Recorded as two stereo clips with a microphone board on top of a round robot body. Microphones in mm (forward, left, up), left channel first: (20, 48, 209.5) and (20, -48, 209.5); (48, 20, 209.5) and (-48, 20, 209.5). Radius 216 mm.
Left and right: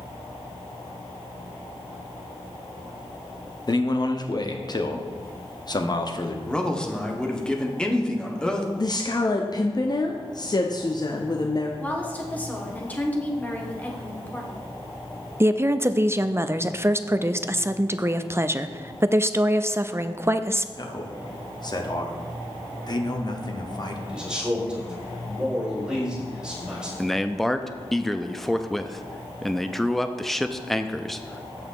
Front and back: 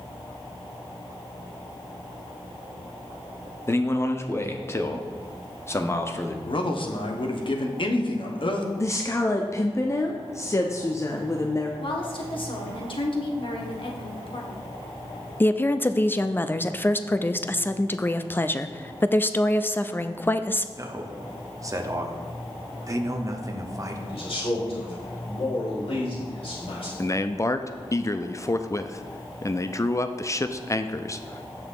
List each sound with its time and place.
3.7 s a man speaking: 55° left, 1.4 m
6.5 s a man speaking: 10° left, 1.7 m
8.8 s a woman speaking: 55° left, 1.0 m
11.8 s a woman speaking: 15° left, 2 m
15.4 s a woman speaking: 50° right, 0.7 m
20.8 s a man speaking: 130° left, 1.5 m
24.1 s a man speaking: 10° right, 4 m
27.0 s a man speaking: 5° left, 0.8 m